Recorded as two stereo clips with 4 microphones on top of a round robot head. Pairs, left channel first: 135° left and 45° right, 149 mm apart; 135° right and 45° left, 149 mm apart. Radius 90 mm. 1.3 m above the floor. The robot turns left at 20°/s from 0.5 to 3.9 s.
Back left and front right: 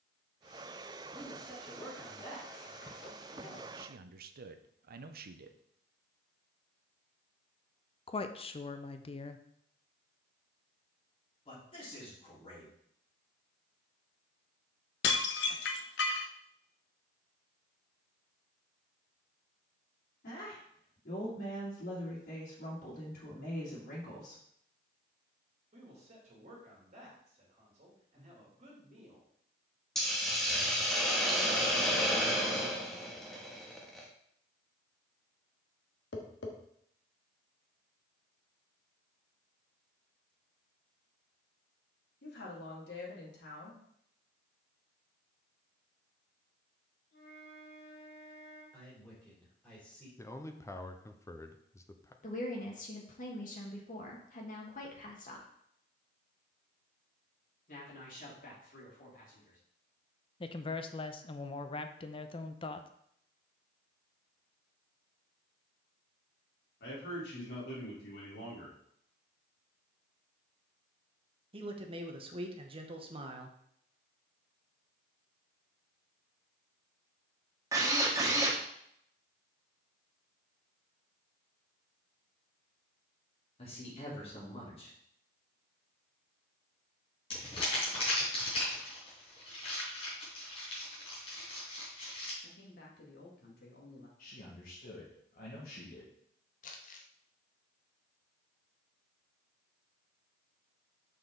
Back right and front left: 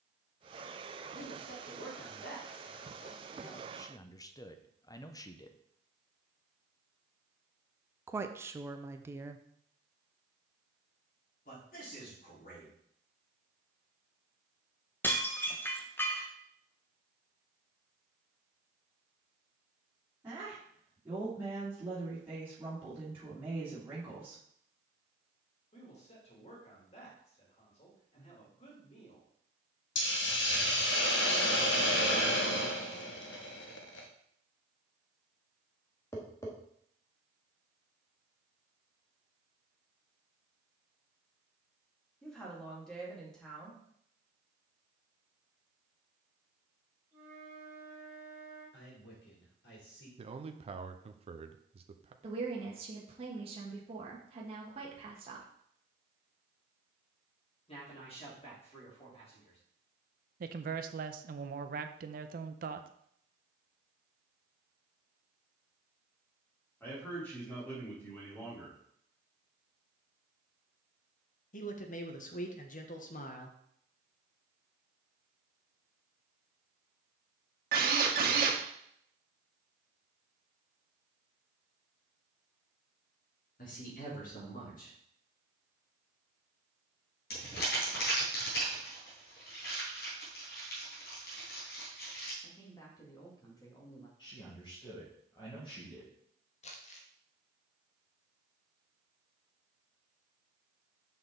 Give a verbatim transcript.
Ooh, I still have to work on that. Well, she understood. I know she did. Quite sure, my dear. But this is great. Ah! The old man's leathery face rumpled into a maze of wrinkles. We will set to work on that, said Hansel, and have a good meal. You've had a long day of it in town. I am wicked. I see. The only power conferred is the power. The weariness she had plainly shown before had now quite passed off. Nap and I shoved back three or four passengers. They conversed less and were more wrapped in their own thoughts. I have heard she's not living with you any longer. He looked at me with a sweet and gentle smile. I see ever so much. I came back to the old country only last. She understood. I know she did.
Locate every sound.
1.1 s a man speaking: 130° right, 3.5 m; by 3.7 s straight behind, 3.5 m
3.8 s a man speaking: 65° right, 0.6 m; by 5.6 s 70° right, 0.6 m
8.1 s a woman speaking: 110° left, 0.6 m
11.4 s a man speaking: 165° right, 4 m
15.0 s dishes clattering: 145° left, 0.6 m
20.2 s a woman speaking: 120° left, 2.5 m
25.7 s a man speaking: 90° right, 3 m
29.9 s a hiss: 135° right, 1.0 m
36.1 s tapping: 150° left, 1.1 m
42.2 s a woman speaking: 135° left, 2 m
47.1 s a flute: 125° left, 3.5 m
48.7 s a man speaking: 140° right, 3.5 m
50.2 s a man speaking: 75° left, 0.7 m
52.2 s a woman speaking: 100° left, 1.3 m
57.7 s a man speaking: 170° left, 3.5 m
60.4 s a man speaking: 80° left, 0.6 m
66.8 s a man speaking: 145° left, 3.5 m
71.5 s a man speaking: 100° right, 1.0 m
77.7 s a drill: 25° left, 2.0 m
83.6 s a man speaking: 170° right, 3 m
87.3 s crumpling: 165° right, 3 m
92.4 s a man speaking: 155° left, 2 m
94.2 s a man speaking: 165° left, 1.8 m
96.6 s crumpling: 175° left, 1.0 m